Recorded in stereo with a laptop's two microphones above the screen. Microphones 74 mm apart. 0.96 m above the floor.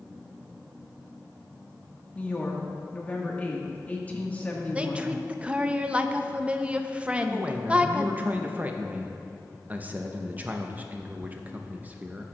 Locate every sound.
2.1 s a woman speaking: 25° left (ahead or behind), 1.6 m
4.8 s a woman speaking: 15° right (ahead or behind), 0.7 m
7.2 s a man speaking: 25° right (ahead or behind), 0.7 m